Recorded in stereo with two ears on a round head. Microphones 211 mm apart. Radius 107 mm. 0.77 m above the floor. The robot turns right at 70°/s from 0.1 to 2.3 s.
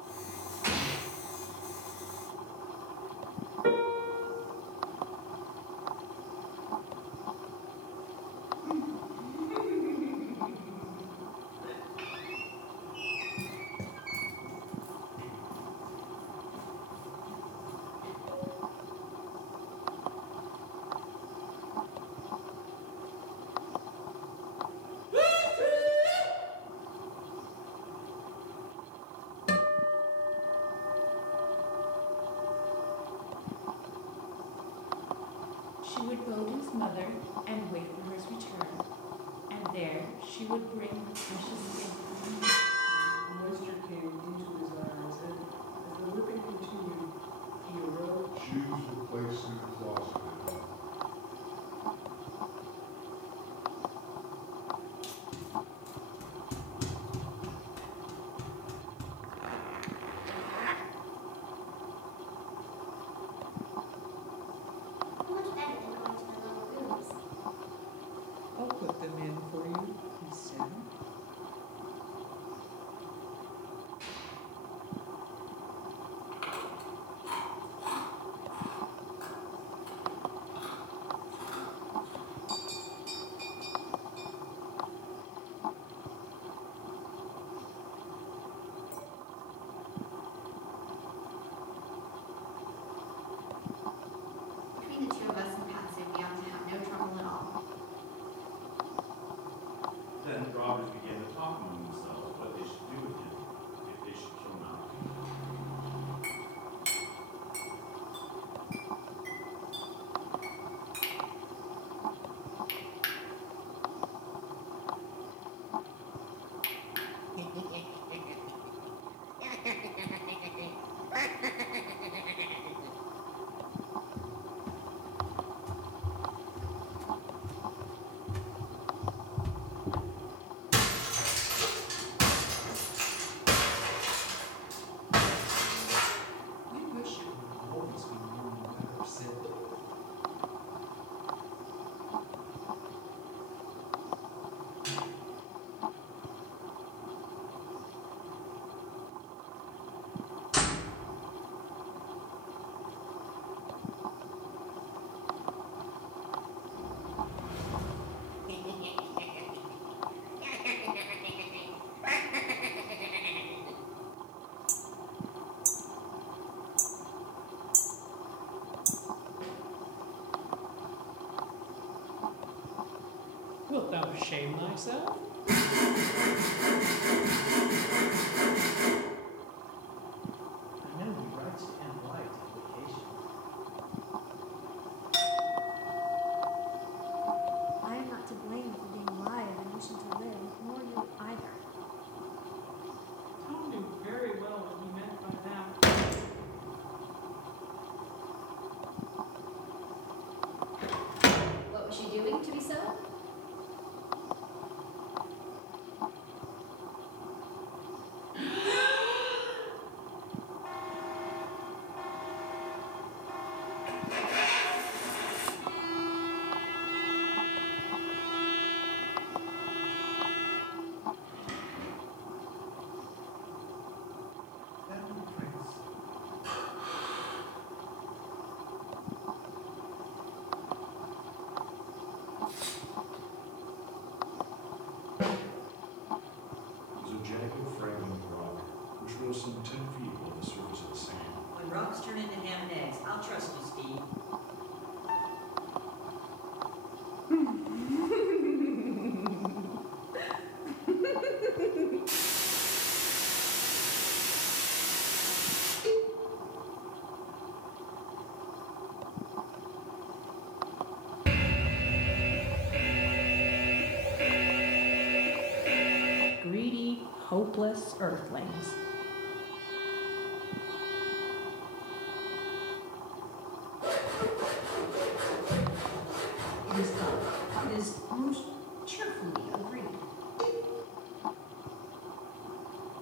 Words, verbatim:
She would go to his mother and wait for his return, and there she would bring the precious gift. Moisture came into his eyes, and as the whipping continued, he arose. Shoes were placed in the closet. Then the robbers began to talk among themselves what they should do with him, if they should kill him out. Wilt thou shame thyself? I know we write and write application. I am not to blame for being alive and wishing to live, nor you either. Tom knew very well what he meant by that. What was she doing to be so? Some ten feet below the surface of the sand. When rocks turn into ham and eggs, I'll trust you, Steve. Greedy, hopeless earthlings. It is, uh, it is most cheerfully agreed.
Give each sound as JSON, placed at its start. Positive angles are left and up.
{"t": 0.6, "sound": "an explosion", "side_deg": -10, "distance_m": 0.8}
{"t": 3.6, "sound": "a piano", "side_deg": -50, "distance_m": 2.5}
{"t": 8.6, "sound": "laughter", "side_deg": 5, "distance_m": 2.5}
{"t": 12.0, "sound": "a squeak", "side_deg": -5, "distance_m": 0.8}
{"t": 13.4, "sound": "footsteps", "side_deg": 25, "distance_m": 0.8}
{"t": 18.3, "sound": "a cowbell", "side_deg": -30, "distance_m": 3.5}
{"t": 25.1, "sound": "a scream", "side_deg": -45, "distance_m": 1.4}
{"t": 29.5, "sound": "a guitar", "side_deg": 40, "distance_m": 1.4}
{"t": 35.8, "sound": "a woman speaking", "side_deg": 35, "distance_m": 1.1}
{"t": 41.1, "sound": "a chime", "side_deg": -70, "distance_m": 3.5}
{"t": 43.2, "sound": "a woman speaking", "side_deg": -40, "distance_m": 1.8}
{"t": 48.3, "sound": "a man speaking", "side_deg": -20, "distance_m": 1.5}
{"t": 50.5, "sound": "a clink", "side_deg": 40, "distance_m": 0.6}
{"t": 55.0, "sound": "tape being pulled", "side_deg": 60, "distance_m": 1.5}
{"t": 59.2, "sound": "a zipper", "side_deg": -60, "distance_m": 0.6}
{"t": 65.3, "sound": "a woman speaking", "side_deg": -75, "distance_m": 2.5}
{"t": 68.6, "sound": "a woman speaking", "side_deg": -35, "distance_m": 0.7}
{"t": 74.0, "sound": "an explosion", "side_deg": -35, "distance_m": 3.0}
{"t": 76.3, "sound": "chewing", "side_deg": 20, "distance_m": 2.0}
{"t": 82.5, "sound": "a bell", "side_deg": -75, "distance_m": 3.5}
{"t": 88.9, "sound": "a clink", "side_deg": 80, "distance_m": 2.0}
{"t": 94.8, "sound": "a woman speaking", "side_deg": -80, "distance_m": 2.5}
{"t": 100.2, "sound": "a man speaking", "side_deg": -60, "distance_m": 4.0}
{"t": 104.8, "sound": "a microwave", "side_deg": -65, "distance_m": 4.0}
{"t": 106.2, "sound": "a clink", "side_deg": -30, "distance_m": 2.0}
{"t": 111.0, "sound": "cutlery clinking", "side_deg": 15, "distance_m": 0.9}
{"t": 117.4, "sound": "laughter", "side_deg": -15, "distance_m": 0.5}
{"t": 124.2, "sound": "a cupboard door", "side_deg": 0, "distance_m": 0.6}
{"t": 130.7, "sound": "breaking glass", "side_deg": -60, "distance_m": 3.0}
{"t": 136.7, "sound": "a woman speaking", "side_deg": -80, "distance_m": 3.5}
{"t": 139.4, "sound": "a cowbell", "side_deg": -80, "distance_m": 2.5}
{"t": 144.8, "sound": "a snare drum", "side_deg": -60, "distance_m": 4.0}
{"t": 150.5, "sound": "a door slam", "side_deg": 0, "distance_m": 1.4}
{"t": 156.7, "sound": "a whoosh", "side_deg": 80, "distance_m": 1.8}
{"t": 158.5, "sound": "laughter", "side_deg": -10, "distance_m": 1.3}
{"t": 164.7, "sound": "hammering", "side_deg": -75, "distance_m": 0.5}
{"t": 169.4, "sound": "a snare drum", "side_deg": -80, "distance_m": 1.0}
{"t": 173.7, "sound": "a man speaking", "side_deg": -35, "distance_m": 0.9}
{"t": 175.5, "sound": "sawing", "side_deg": -40, "distance_m": 1.0}
{"t": 180.8, "sound": "a man speaking", "side_deg": -15, "distance_m": 0.8}
{"t": 185.1, "sound": "a clink", "side_deg": 80, "distance_m": 2.0}
{"t": 187.8, "sound": "a woman speaking", "side_deg": 10, "distance_m": 0.7}
{"t": 193.4, "sound": "a woman speaking", "side_deg": -55, "distance_m": 3.5}
{"t": 195.8, "sound": "a door slam", "side_deg": 45, "distance_m": 0.8}
{"t": 201.7, "sound": "a woman speaking", "side_deg": -25, "distance_m": 1.6}
{"t": 208.3, "sound": "a gasp", "side_deg": -25, "distance_m": 2.5}
{"t": 210.6, "sound": "a buzzer", "side_deg": 5, "distance_m": 0.9}
{"t": 213.9, "sound": "a bird", "side_deg": 35, "distance_m": 1.7}
{"t": 215.6, "sound": "a violin", "side_deg": -10, "distance_m": 1.3}
{"t": 221.2, "sound": "a drawer", "side_deg": -70, "distance_m": 1.5}
{"t": 224.9, "sound": "a man speaking", "side_deg": -20, "distance_m": 3.0}
{"t": 226.4, "sound": "breathing", "side_deg": -80, "distance_m": 2.5}
{"t": 232.5, "sound": "tearing paper", "side_deg": -80, "distance_m": 3.5}
{"t": 235.2, "sound": "a snare drum", "side_deg": -15, "distance_m": 2.5}
{"t": 236.9, "sound": "a man speaking", "side_deg": -60, "distance_m": 3.5}
{"t": 241.5, "sound": "a man speaking", "side_deg": -40, "distance_m": 3.0}
{"t": 245.1, "sound": "a piano", "side_deg": 55, "distance_m": 1.0}
{"t": 247.3, "sound": "laughter", "side_deg": 10, "distance_m": 0.8}
{"t": 252.1, "sound": "a hiss", "side_deg": -70, "distance_m": 3.0}
{"t": 255.8, "sound": "a cowbell", "side_deg": -40, "distance_m": 2.5}
{"t": 261.3, "sound": "an alarm", "side_deg": -40, "distance_m": 0.8}
{"t": 266.4, "sound": "a woman speaking", "side_deg": 20, "distance_m": 0.6}
{"t": 268.4, "sound": "a violin", "side_deg": -45, "distance_m": 1.6}
{"t": 273.8, "sound": "scissors", "side_deg": -35, "distance_m": 4.0}
{"t": 276.7, "sound": "a woman speaking", "side_deg": 5, "distance_m": 2.5}
{"t": 280.4, "sound": "a cowbell", "side_deg": -35, "distance_m": 3.5}